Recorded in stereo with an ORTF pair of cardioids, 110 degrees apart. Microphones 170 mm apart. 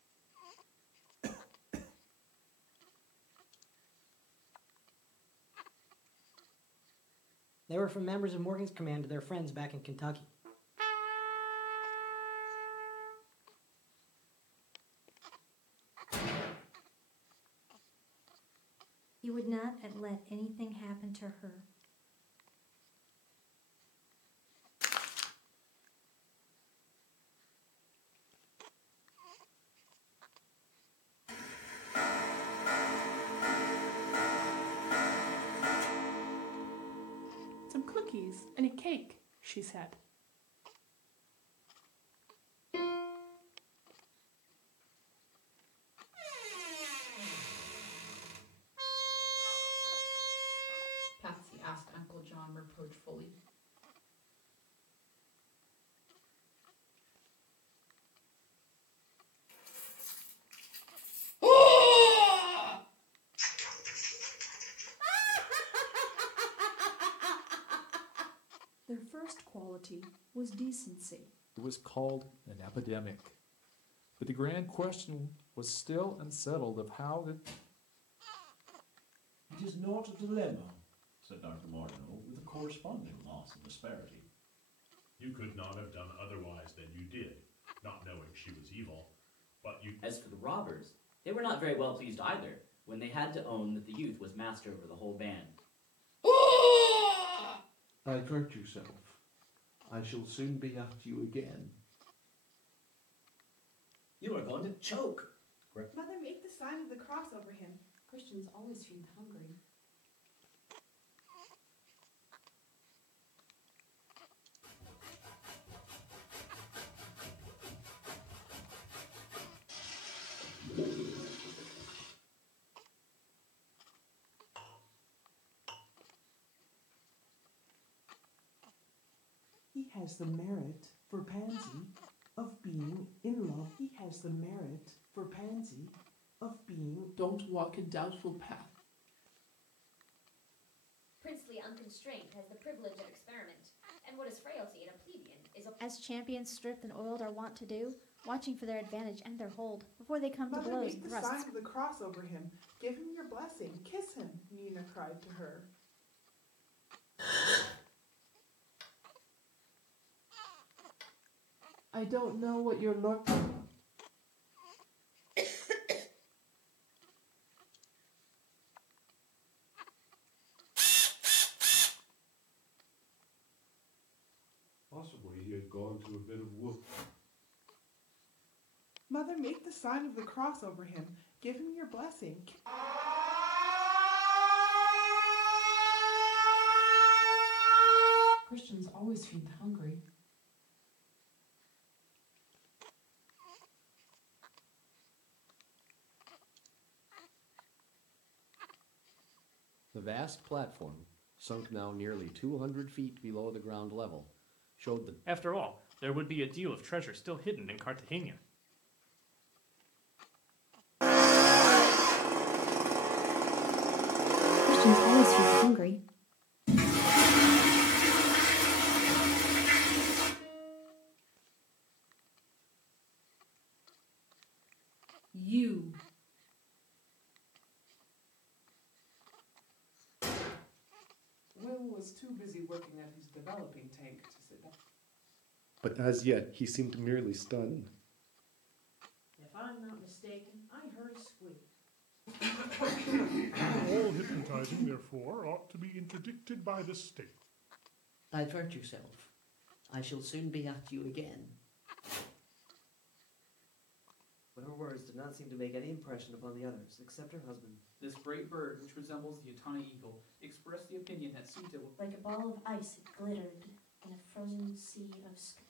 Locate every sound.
1.2 s a cough: 65° right, 0.6 m
7.7 s a man speaking: 5° left, 0.8 m
10.4 s a trumpet: 50° right, 0.6 m
16.1 s a gunshot: 60° left, 2 m
19.2 s a woman speaking: straight ahead, 0.9 m
24.8 s crumpling: 60° left, 0.5 m
31.3 s a chime: 45° left, 3 m
37.7 s a woman speaking: 70° right, 0.7 m
42.7 s a piano: 30° left, 1.7 m
46.1 s a squeak: 40° right, 1.5 m
48.8 s a trumpet: 20° right, 0.8 m
51.2 s a woman speaking: 35° left, 2.5 m
59.5 s keys jangling: 60° left, 2.5 m
61.4 s a scream: 55° left, 2.5 m
63.4 s scissors: 50° left, 1.8 m
65.0 s laughter: 50° right, 1.4 m
68.9 s a woman speaking: straight ahead, 1.1 m
71.6 s a man speaking: 35° left, 0.5 m
77.5 s crushing: 55° left, 3 m
79.5 s a man speaking: 65° right, 2.0 m
85.2 s a man speaking: 50° left, 3 m
90.0 s a man speaking: 55° left, 1.7 m
96.2 s a scream: 25° left, 1.4 m
98.0 s a man speaking: 10° left, 0.8 m
104.2 s a man speaking: 40° left, 2 m
105.9 s a woman speaking: 55° left, 3 m
108.1 s a woman speaking: 30° left, 1.9 m
114.6 s sawing: 30° left, 1.8 m
119.7 s a toilet flushing: 45° left, 3 m
124.5 s a clink: 30° left, 1.5 m
129.8 s a woman speaking: 20° left, 0.8 m
133.8 s a woman speaking: 40° left, 0.9 m
137.2 s a woman speaking: 65° left, 0.9 m
141.2 s a woman speaking: 60° left, 3 m
145.8 s a woman speaking: straight ahead, 0.7 m
150.5 s a woman speaking: 25° left, 1.7 m
157.2 s a gasp: 25° left, 2 m
158.8 s tapping: 55° left, 1.5 m
161.9 s a woman speaking: 25° right, 0.7 m
163.3 s a door slam: 70° left, 2.5 m
165.4 s a cough: 65° right, 0.8 m
170.8 s a drill: 65° right, 0.6 m
174.9 s a man speaking: 50° left, 1.5 m
176.8 s a whoosh: 40° left, 1.9 m
179.1 s a woman speaking: 35° left, 0.9 m
182.7 s an alarm: 20° right, 0.6 m
188.5 s a woman speaking: 45° left, 3 m
199.9 s a man speaking: 40° right, 0.6 m
205.3 s a man speaking: 5° right, 0.8 m
211.0 s a drill: 15° right, 1.1 m
214.6 s a woman speaking: 40° left, 0.5 m
216.7 s a toilet flushing: 55° left, 3 m
220.4 s a piano: 70° left, 1.8 m
225.3 s a woman speaking: 10° right, 1.1 m
230.2 s a gunshot: 15° left, 1.3 m
231.6 s a woman speaking: 55° left, 2.5 m
235.8 s a man speaking: 60° right, 0.7 m
239.4 s a woman speaking: 60° left, 1.8 m
242.3 s throat clearing: 60° left, 2 m
243.8 s a man speaking: 50° right, 0.6 m
248.3 s a man speaking: 45° left, 1.0 m
252.0 s chopping: 70° left, 2.5 m
254.6 s a man speaking: 25° left, 1.3 m
258.0 s a man speaking: 40° left, 2 m
262.0 s a woman speaking: 60° left, 3.5 m